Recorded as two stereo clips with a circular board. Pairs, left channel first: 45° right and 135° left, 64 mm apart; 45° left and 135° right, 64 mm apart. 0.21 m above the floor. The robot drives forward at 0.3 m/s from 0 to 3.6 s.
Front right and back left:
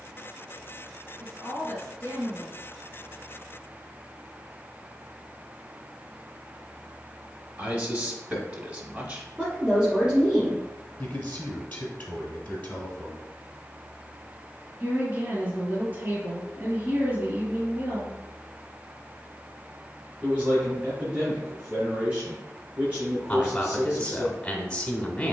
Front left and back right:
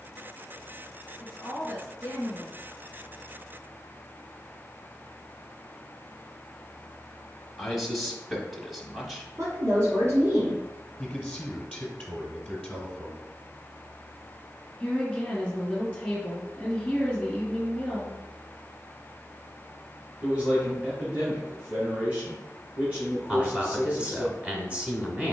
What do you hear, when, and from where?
1.2 s a woman speaking: 80° left, 1.7 m; by 2.6 s 100° left, 1.7 m
7.6 s a man speaking: 135° left, 1.0 m
9.4 s a woman speaking: 155° right, 1.5 m
11.0 s a man speaking: 25° right, 1.3 m
14.8 s a woman speaking: 105° left, 1.8 m
20.2 s a man speaking: straight behind, 1.4 m
23.3 s a man speaking: 100° right, 1.0 m